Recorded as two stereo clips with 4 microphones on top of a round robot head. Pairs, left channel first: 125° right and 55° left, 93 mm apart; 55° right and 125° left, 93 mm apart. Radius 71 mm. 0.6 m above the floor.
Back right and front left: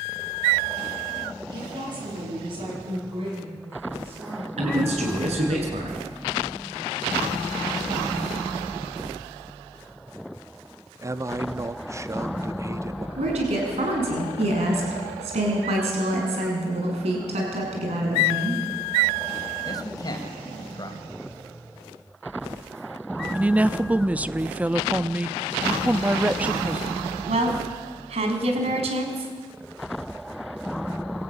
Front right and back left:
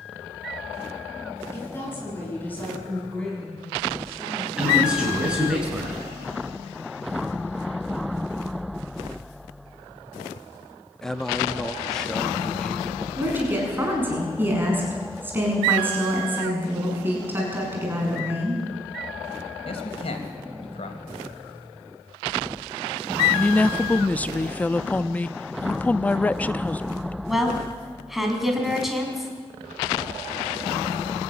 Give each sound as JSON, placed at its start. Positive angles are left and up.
{"t": 1.5, "sound": "a woman speaking", "azimuth_deg": 10, "distance_m": 9.5}
{"t": 2.8, "sound": "a woman speaking", "azimuth_deg": 25, "distance_m": 9.0}
{"t": 4.6, "sound": "a man speaking", "azimuth_deg": 45, "distance_m": 7.5}
{"t": 11.0, "sound": "a man speaking", "azimuth_deg": 30, "distance_m": 0.9}
{"t": 13.2, "sound": "a woman speaking", "azimuth_deg": 55, "distance_m": 7.0}
{"t": 19.6, "sound": "a man speaking", "azimuth_deg": -75, "distance_m": 3.5}
{"t": 23.4, "sound": "a woman speaking", "azimuth_deg": 0, "distance_m": 0.7}
{"t": 27.3, "sound": "a woman speaking", "azimuth_deg": 40, "distance_m": 4.5}